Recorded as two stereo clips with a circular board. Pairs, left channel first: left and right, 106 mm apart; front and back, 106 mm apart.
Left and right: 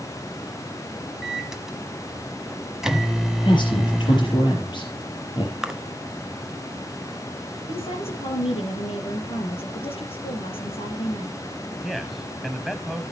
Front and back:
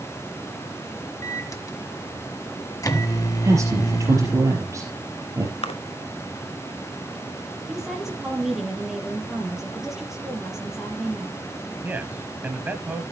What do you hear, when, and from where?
1.2 s a microwave: 5° right, 1.6 m
3.4 s a man speaking: 125° left, 5 m
5.6 s a splash: 5° right, 0.8 m
7.7 s a woman speaking: 95° left, 4.5 m
11.8 s a man speaking: 175° right, 1.2 m